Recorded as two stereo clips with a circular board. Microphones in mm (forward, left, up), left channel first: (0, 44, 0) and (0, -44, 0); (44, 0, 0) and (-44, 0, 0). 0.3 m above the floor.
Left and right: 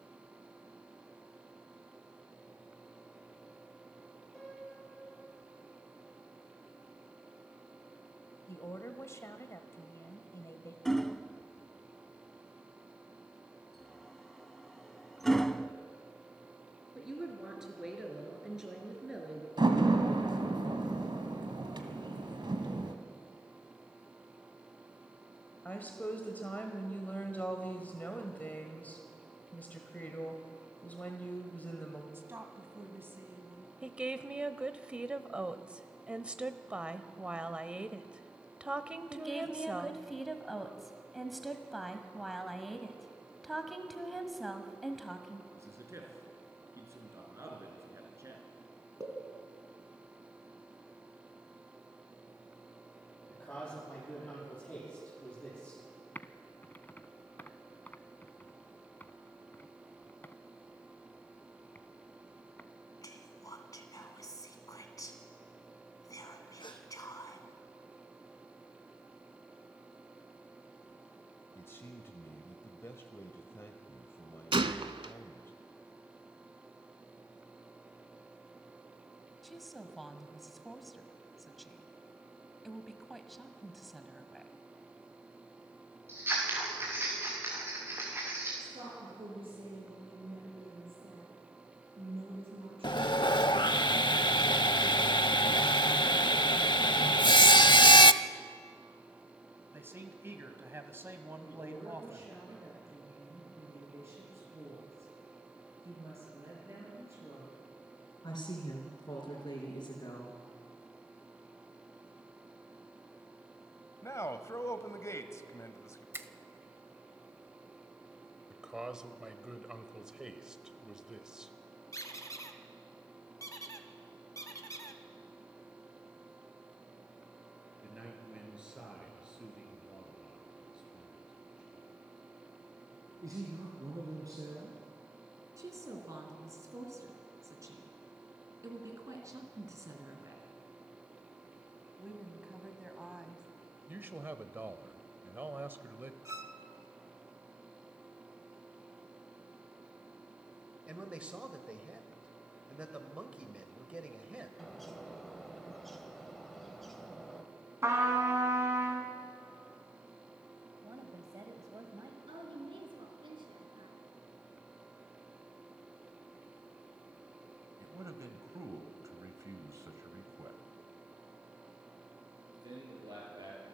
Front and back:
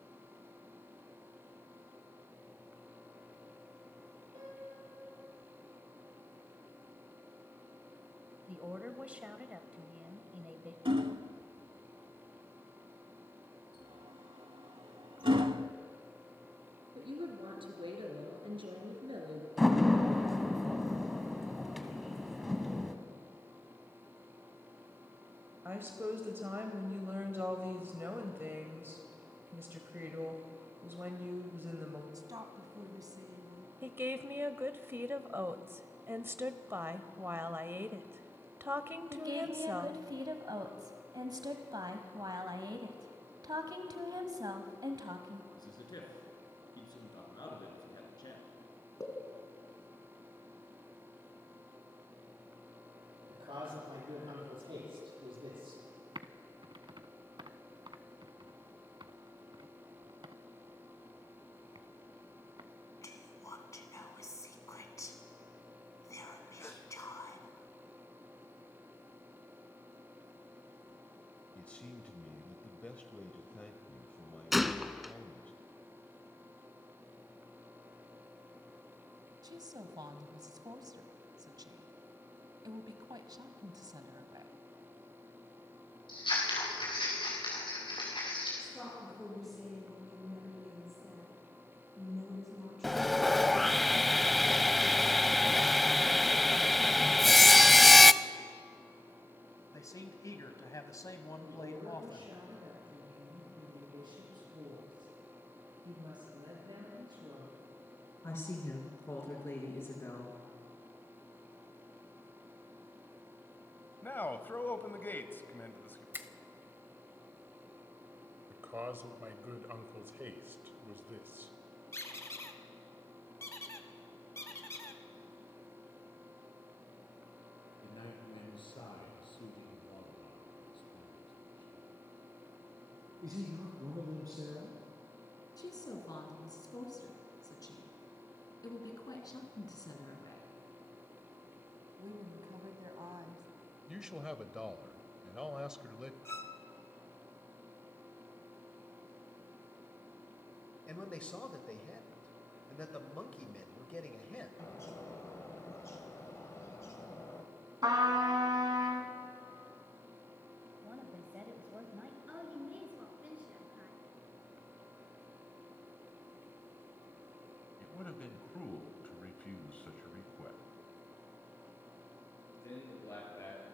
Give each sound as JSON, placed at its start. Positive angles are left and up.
{"t": 4.3, "sound": "a piano", "azimuth_deg": 175, "distance_m": 8.0}
{"t": 8.5, "sound": "a woman speaking", "azimuth_deg": 115, "distance_m": 1.4}
{"t": 10.8, "sound": "hammering", "azimuth_deg": 175, "distance_m": 0.6}
{"t": 16.9, "sound": "a woman speaking", "azimuth_deg": -175, "distance_m": 4.0}
{"t": 19.6, "sound": "a door slam", "azimuth_deg": -90, "distance_m": 1.7}
{"t": 25.6, "sound": "a woman speaking", "azimuth_deg": 145, "distance_m": 1.7}
{"t": 32.1, "sound": "a woman speaking", "azimuth_deg": -150, "distance_m": 2.5}
{"t": 33.8, "sound": "a woman speaking", "azimuth_deg": -155, "distance_m": 1.0}
{"t": 39.1, "sound": "a woman speaking", "azimuth_deg": 180, "distance_m": 1.4}
{"t": 45.6, "sound": "a man speaking", "azimuth_deg": -35, "distance_m": 4.0}
{"t": 49.0, "sound": "a pop", "azimuth_deg": -45, "distance_m": 2.5}
{"t": 53.3, "sound": "a man speaking", "azimuth_deg": 165, "distance_m": 9.5}
{"t": 56.1, "sound": "typing on a keyboard", "azimuth_deg": 155, "distance_m": 0.7}
{"t": 63.0, "sound": "whispering", "azimuth_deg": 45, "distance_m": 2.5}
{"t": 66.6, "sound": "a gasp", "azimuth_deg": 60, "distance_m": 2.5}
{"t": 71.5, "sound": "a man speaking", "azimuth_deg": 60, "distance_m": 1.2}
{"t": 74.5, "sound": "a gunshot", "azimuth_deg": -90, "distance_m": 0.9}
{"t": 79.4, "sound": "a woman speaking", "azimuth_deg": 180, "distance_m": 1.5}
{"t": 86.1, "sound": "scissors", "azimuth_deg": -25, "distance_m": 6.5}
{"t": 88.6, "sound": "a woman speaking", "azimuth_deg": -90, "distance_m": 8.5}
{"t": 92.8, "sound": "sawing", "azimuth_deg": 90, "distance_m": 0.5}
{"t": 99.7, "sound": "a man speaking", "azimuth_deg": -35, "distance_m": 1.9}
{"t": 101.4, "sound": "a woman speaking", "azimuth_deg": -150, "distance_m": 5.5}
{"t": 108.2, "sound": "a woman speaking", "azimuth_deg": 50, "distance_m": 4.0}
{"t": 114.0, "sound": "a man speaking", "azimuth_deg": 55, "distance_m": 1.3}
{"t": 116.1, "sound": "a finger snap", "azimuth_deg": -135, "distance_m": 0.9}
{"t": 118.5, "sound": "a man speaking", "azimuth_deg": -165, "distance_m": 1.3}
{"t": 121.9, "sound": "a squeak", "azimuth_deg": 50, "distance_m": 1.4}
{"t": 127.8, "sound": "a man speaking", "azimuth_deg": -15, "distance_m": 4.5}
{"t": 133.2, "sound": "a man speaking", "azimuth_deg": -140, "distance_m": 3.0}
{"t": 135.6, "sound": "a woman speaking", "azimuth_deg": -40, "distance_m": 3.5}
{"t": 142.0, "sound": "a woman speaking", "azimuth_deg": -170, "distance_m": 2.0}
{"t": 143.9, "sound": "a man speaking", "azimuth_deg": -110, "distance_m": 0.9}
{"t": 146.2, "sound": "a violin", "azimuth_deg": -50, "distance_m": 1.0}
{"t": 150.9, "sound": "a man speaking", "azimuth_deg": -45, "distance_m": 1.5}
{"t": 154.6, "sound": "a bird", "azimuth_deg": 5, "distance_m": 1.7}
{"t": 157.8, "sound": "a trumpet", "azimuth_deg": -145, "distance_m": 2.5}
{"t": 160.8, "sound": "a woman speaking", "azimuth_deg": -115, "distance_m": 1.6}
{"t": 162.3, "sound": "a woman speaking", "azimuth_deg": -110, "distance_m": 4.0}
{"t": 167.8, "sound": "a man speaking", "azimuth_deg": -65, "distance_m": 1.6}
{"t": 172.5, "sound": "a man speaking", "azimuth_deg": -50, "distance_m": 6.0}